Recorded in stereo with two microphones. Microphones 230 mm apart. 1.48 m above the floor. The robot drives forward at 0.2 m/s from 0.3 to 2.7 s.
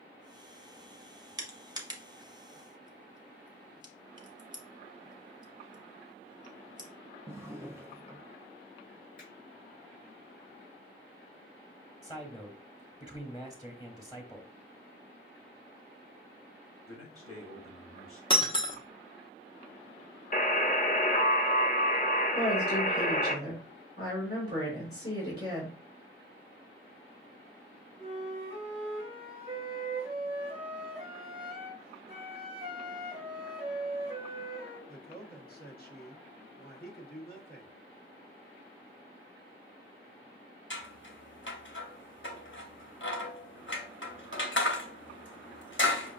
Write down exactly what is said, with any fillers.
Side note, between master and disciple. The next day opened on Mercy. Boys do hate each other. I remember it and see it again. The Kogan, said she, why he could do lifting.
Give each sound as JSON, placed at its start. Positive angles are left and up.
{"t": 1.4, "sound": "crushing", "side_deg": -15, "distance_m": 0.9}
{"t": 7.3, "sound": "a drawer", "side_deg": -10, "distance_m": 0.5}
{"t": 9.2, "sound": "a finger snap", "side_deg": 40, "distance_m": 2.0}
{"t": 12.0, "sound": "a man speaking", "side_deg": 20, "distance_m": 0.7}
{"t": 16.9, "sound": "a man speaking", "side_deg": 85, "distance_m": 0.9}
{"t": 18.3, "sound": "breaking glass", "side_deg": 20, "distance_m": 0.9}
{"t": 20.3, "sound": "a buzzer", "side_deg": 35, "distance_m": 0.6}
{"t": 22.4, "sound": "a woman speaking", "side_deg": 50, "distance_m": 2.5}
{"t": 28.0, "sound": "a flute", "side_deg": -25, "distance_m": 1.7}
{"t": 34.9, "sound": "a man speaking", "side_deg": 45, "distance_m": 1.1}
{"t": 40.7, "sound": "scissors", "side_deg": 60, "distance_m": 0.7}